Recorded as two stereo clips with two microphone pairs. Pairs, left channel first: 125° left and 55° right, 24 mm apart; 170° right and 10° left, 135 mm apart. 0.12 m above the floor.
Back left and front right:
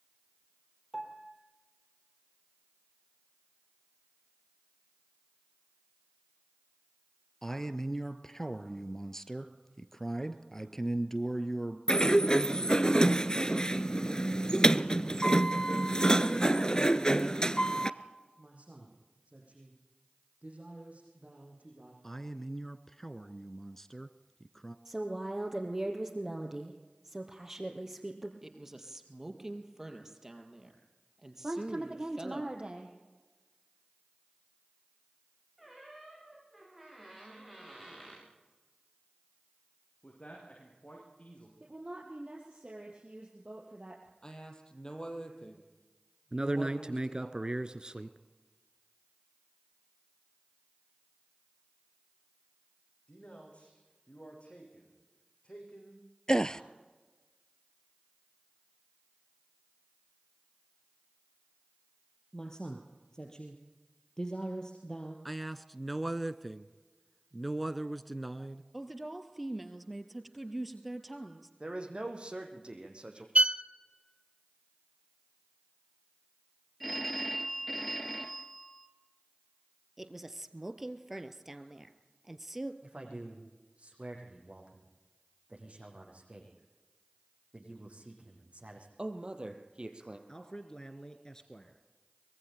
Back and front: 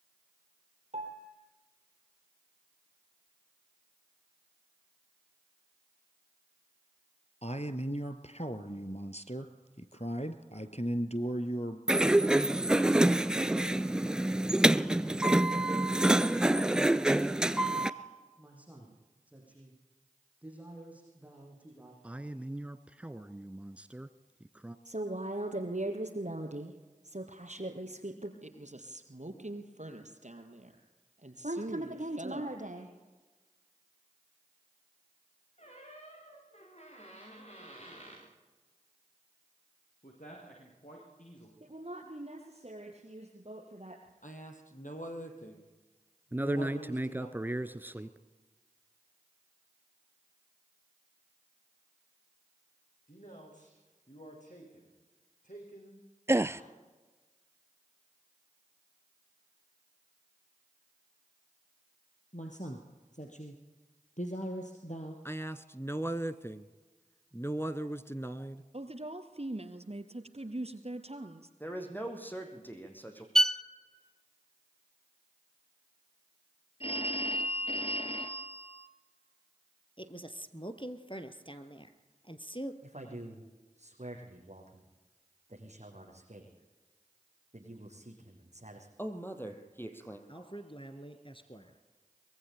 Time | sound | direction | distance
0.9 | a piano | 40° left | 3.5 m
7.4 | a man speaking | 165° right | 1.8 m
11.9 | a sliding door | 90° left | 0.7 m
18.4 | a man speaking | 70° right | 6.5 m
22.0 | a man speaking | 75° left | 1.1 m
24.9 | a woman speaking | 15° left | 3 m
28.4 | a woman speaking | 20° left | 3.5 m
31.4 | a woman speaking | 5° right | 5 m
35.6 | a squeak | 135° right | 8 m
40.0 | a man speaking | 170° left | 6 m
41.6 | a woman speaking | 25° right | 3.5 m
44.2 | a man speaking | 175° right | 4.5 m
46.3 | a man speaking | 55° right | 1.3 m
53.1 | a man speaking | 165° left | 9.5 m
56.3 | a gasp | 75° left | 0.6 m
62.3 | a man speaking | 170° right | 2.5 m
65.2 | a man speaking | 160° right | 1.1 m
68.7 | a woman speaking | 35° left | 2 m
71.6 | a man speaking | 95° right | 4.5 m
73.3 | a violin | 85° right | 0.6 m
76.8 | a phone ringing | 145° right | 1.7 m
80.0 | a woman speaking | 130° right | 2 m
82.8 | a man speaking | 25° right | 6.5 m
89.0 | a man speaking | 100° right | 3.5 m
90.3 | a man speaking | 175° left | 1.9 m